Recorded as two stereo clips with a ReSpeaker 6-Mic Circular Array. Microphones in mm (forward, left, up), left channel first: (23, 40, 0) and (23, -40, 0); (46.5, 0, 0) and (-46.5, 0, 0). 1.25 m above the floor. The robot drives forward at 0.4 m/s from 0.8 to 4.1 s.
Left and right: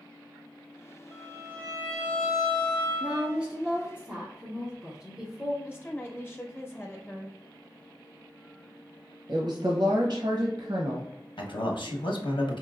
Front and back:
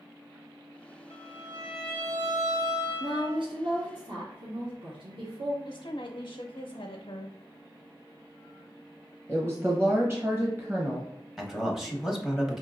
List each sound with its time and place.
1.1 s a violin: 125° right, 1.7 m; by 3.4 s 145° right, 2.5 m
3.0 s a woman speaking: 160° right, 0.8 m; by 5.5 s 170° right, 1.2 m
5.6 s a woman speaking: 25° left, 0.6 m
9.3 s a woman speaking: 115° right, 0.7 m
11.4 s a man speaking: 95° left, 1.0 m